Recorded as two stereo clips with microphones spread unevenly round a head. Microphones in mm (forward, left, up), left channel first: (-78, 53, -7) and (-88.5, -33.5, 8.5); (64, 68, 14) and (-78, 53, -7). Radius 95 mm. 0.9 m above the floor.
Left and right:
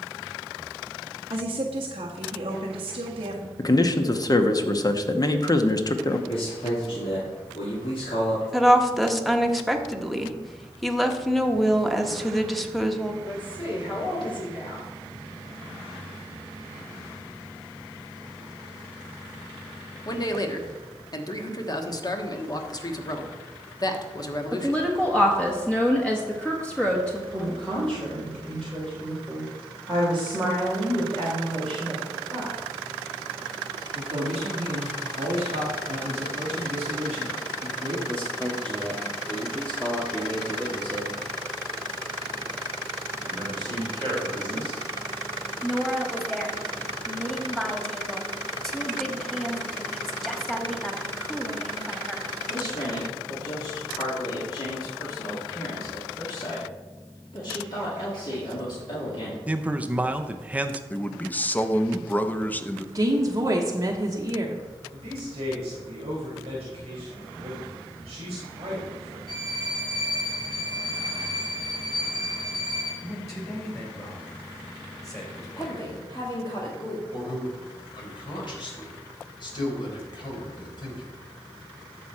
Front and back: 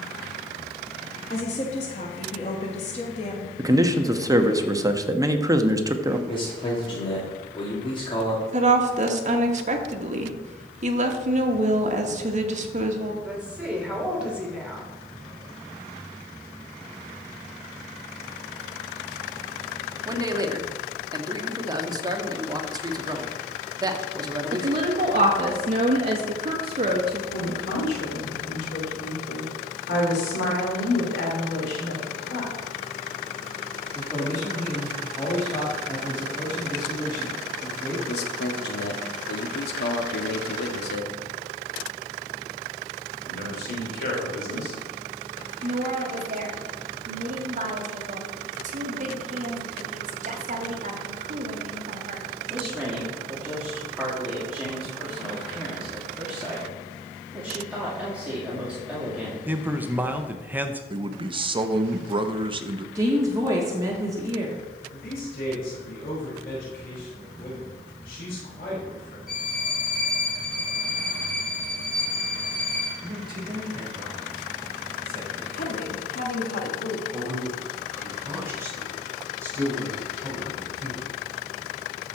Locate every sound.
1.3 s a woman speaking: 50° right, 1.4 m
3.6 s a man speaking: 125° left, 1.0 m
6.3 s a man speaking: 65° left, 2 m
8.5 s a woman speaking: 170° left, 1.2 m
13.2 s a woman speaking: 105° left, 3.5 m
20.1 s a man speaking: 125° left, 1.3 m
24.5 s a woman speaking: 155° left, 1.2 m
27.3 s a woman speaking: straight ahead, 3.5 m
33.9 s a man speaking: 70° right, 2 m
38.1 s a man speaking: straight ahead, 1.3 m
43.2 s a man speaking: 5° left, 3 m
45.6 s a woman speaking: 165° left, 1.9 m
52.5 s a woman speaking: 105° left, 2 m
59.5 s a man speaking: 170° right, 0.6 m
60.9 s a man speaking: 145° left, 0.8 m
63.0 s a woman speaking: 135° right, 1.0 m
64.9 s a man speaking: 45° right, 4.5 m
69.3 s a violin: 35° left, 2.5 m
73.0 s a man speaking: 135° left, 4.5 m
75.6 s a woman speaking: 25° left, 1.7 m
77.1 s a man speaking: 110° left, 3.5 m